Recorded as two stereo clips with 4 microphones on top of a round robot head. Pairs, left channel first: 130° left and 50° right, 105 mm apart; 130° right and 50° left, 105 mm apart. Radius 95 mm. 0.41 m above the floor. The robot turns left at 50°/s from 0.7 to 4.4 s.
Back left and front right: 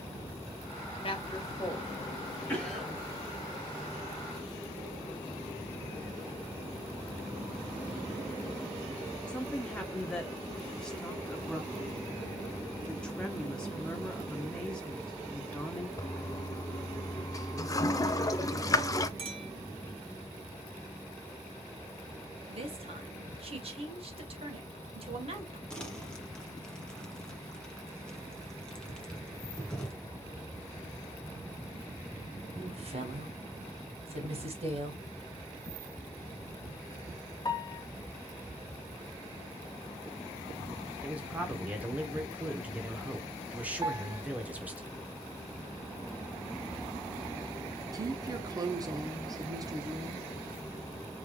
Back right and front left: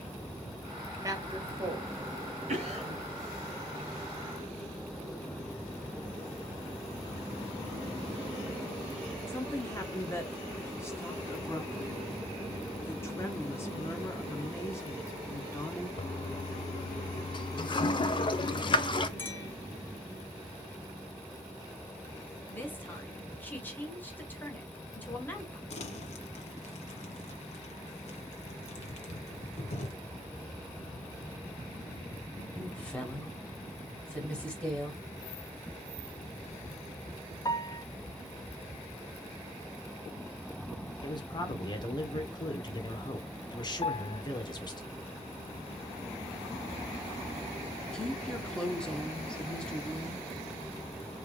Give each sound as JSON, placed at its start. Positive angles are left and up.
{"t": 1.0, "sound": "a man speaking", "azimuth_deg": 110, "distance_m": 2.0}
{"t": 2.5, "sound": "a cough", "azimuth_deg": 55, "distance_m": 3.0}
{"t": 9.3, "sound": "a woman speaking", "azimuth_deg": -160, "distance_m": 1.1}
{"t": 16.0, "sound": "a toilet flushing", "azimuth_deg": -170, "distance_m": 0.7}
{"t": 19.2, "sound": "a clink", "azimuth_deg": -60, "distance_m": 1.6}
{"t": 22.5, "sound": "a woman speaking", "azimuth_deg": -60, "distance_m": 2.0}
{"t": 25.7, "sound": "crumpling", "azimuth_deg": -150, "distance_m": 1.3}
{"t": 32.5, "sound": "a woman speaking", "azimuth_deg": -50, "distance_m": 2.5}
{"t": 37.5, "sound": "a piano", "azimuth_deg": 180, "distance_m": 1.0}
{"t": 41.0, "sound": "a man speaking", "azimuth_deg": -120, "distance_m": 1.6}
{"t": 43.8, "sound": "a piano", "azimuth_deg": -100, "distance_m": 0.6}
{"t": 47.9, "sound": "a woman speaking", "azimuth_deg": -55, "distance_m": 1.1}